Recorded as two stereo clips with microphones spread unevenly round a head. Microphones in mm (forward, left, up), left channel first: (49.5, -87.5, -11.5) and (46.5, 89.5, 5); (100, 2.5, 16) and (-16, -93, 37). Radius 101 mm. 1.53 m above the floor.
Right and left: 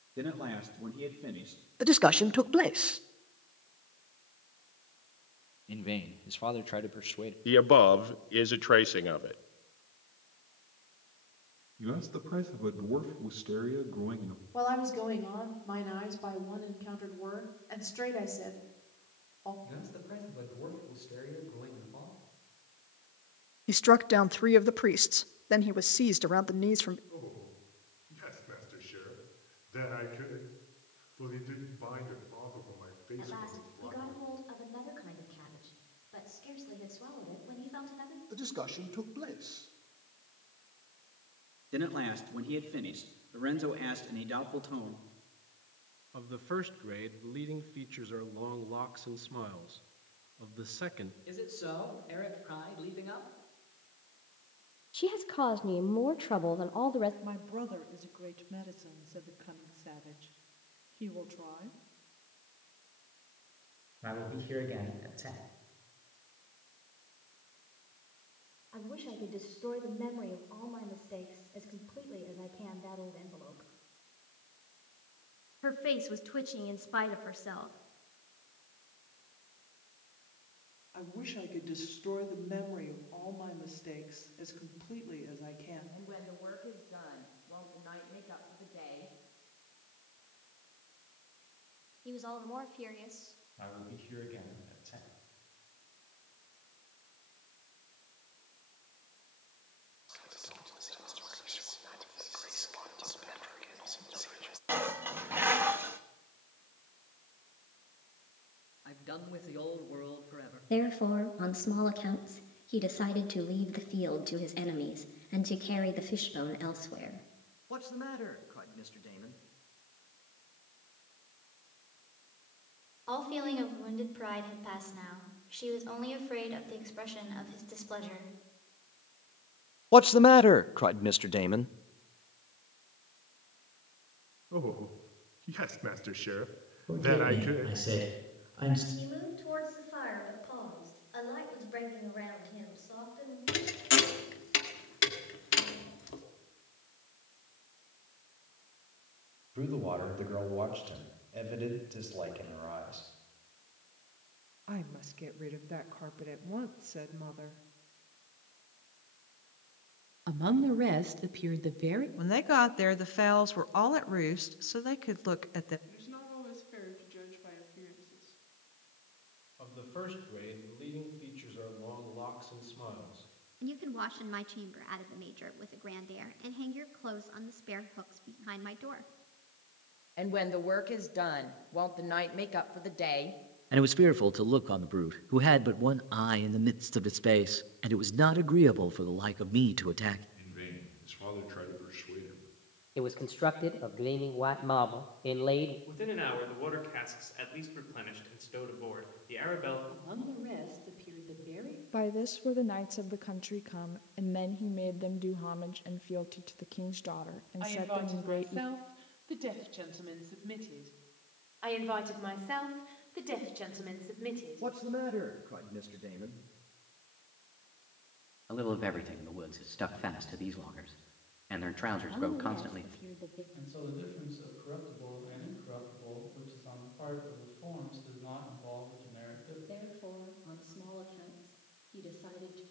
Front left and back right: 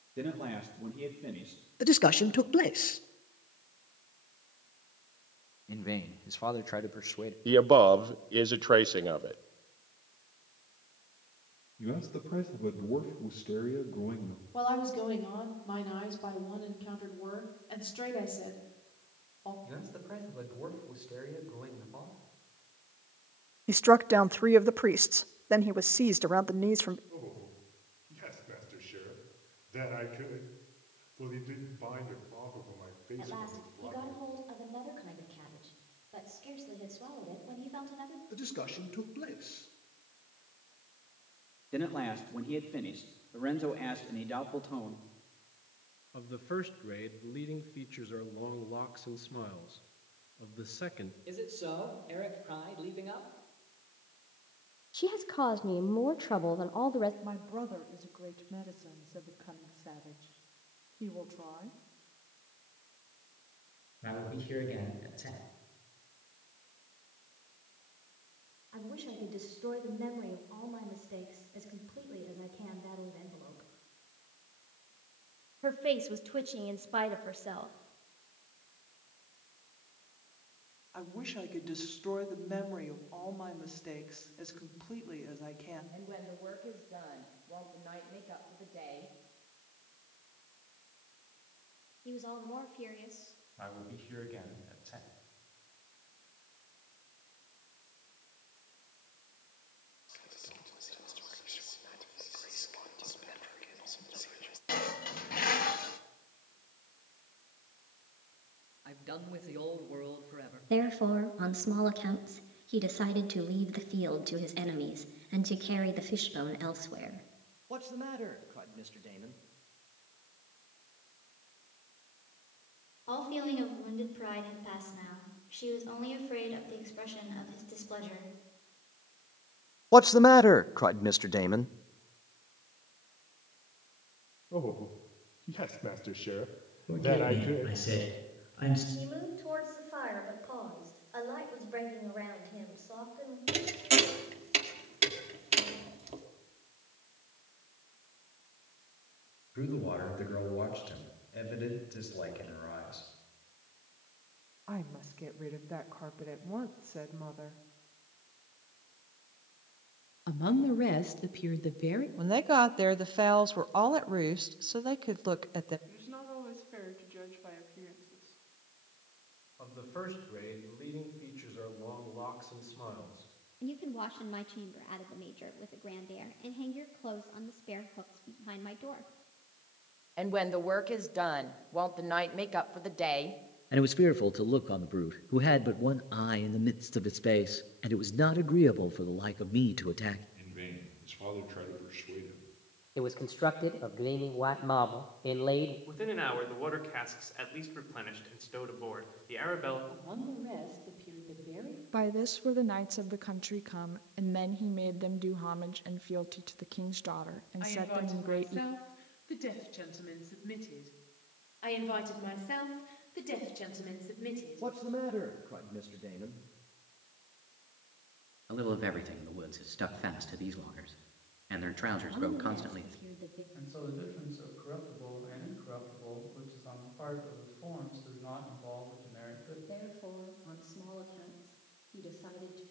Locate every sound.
0.2 s a man speaking: 160° left, 1.7 m
1.8 s a man speaking: 10° left, 0.8 m
5.7 s a man speaking: 30° right, 1.2 m
7.5 s a man speaking: 80° right, 0.7 m
11.8 s a man speaking: 90° left, 1.8 m
14.5 s a woman speaking: 15° right, 5 m
19.6 s a man speaking: 60° right, 7 m
23.7 s a woman speaking: 65° right, 0.5 m
27.1 s a man speaking: 110° right, 5 m
33.2 s a woman speaking: 90° right, 6 m
38.3 s a man speaking: 20° left, 3 m
41.7 s a man speaking: 125° left, 2.5 m
46.1 s a man speaking: 75° left, 1.2 m
51.3 s a man speaking: 95° right, 5 m
54.9 s a woman speaking: 25° right, 0.9 m
57.2 s a woman speaking: 145° left, 2 m
64.0 s a man speaking: 15° left, 9 m
68.7 s a woman speaking: 175° right, 3 m
75.6 s a woman speaking: 90° right, 2.0 m
80.9 s a woman speaking: 45° right, 3.5 m
85.9 s a woman speaking: 105° right, 3 m
92.0 s a woman speaking: straight ahead, 3.5 m
93.6 s a man speaking: 45° right, 8.5 m
100.1 s whispering: 5° left, 0.9 m
104.7 s dishes clattering: 15° left, 1.4 m
108.8 s a man speaking: 130° right, 2 m
110.7 s a woman speaking: 140° right, 2 m
117.7 s a man speaking: 100° right, 2.5 m
123.1 s a woman speaking: straight ahead, 5 m
129.9 s a man speaking: 30° right, 0.5 m
134.5 s a man speaking: 105° left, 1.7 m
136.9 s a man speaking: 25° left, 5 m
138.9 s a woman speaking: 65° right, 8 m
143.5 s a thud: 105° right, 1.9 m
149.6 s a man speaking: 30° left, 4 m
154.7 s a woman speaking: 140° left, 1.4 m
160.3 s a woman speaking: 65° left, 1.3 m
162.2 s a woman speaking: 80° right, 0.9 m
165.9 s a woman speaking: 65° right, 4 m
169.6 s a man speaking: 30° right, 6 m
173.6 s a woman speaking: 105° left, 1.3 m
180.2 s a woman speaking: 55° right, 1.6 m
183.7 s a man speaking: 80° left, 0.6 m
190.3 s a man speaking: 100° right, 5 m
193.0 s a man speaking: 25° right, 1.1 m
195.9 s a man speaking: 45° right, 4.5 m
199.9 s a woman speaking: 145° left, 3.5 m
201.9 s a woman speaking: 145° right, 0.6 m
207.6 s a woman speaking: 30° left, 3.5 m
211.6 s a woman speaking: 10° left, 5 m
214.6 s a man speaking: 145° left, 1.9 m
218.5 s a man speaking: 175° right, 2 m
222.0 s a woman speaking: 175° right, 2.5 m
223.5 s a man speaking: 35° right, 9.5 m
229.7 s a woman speaking: 25° right, 4 m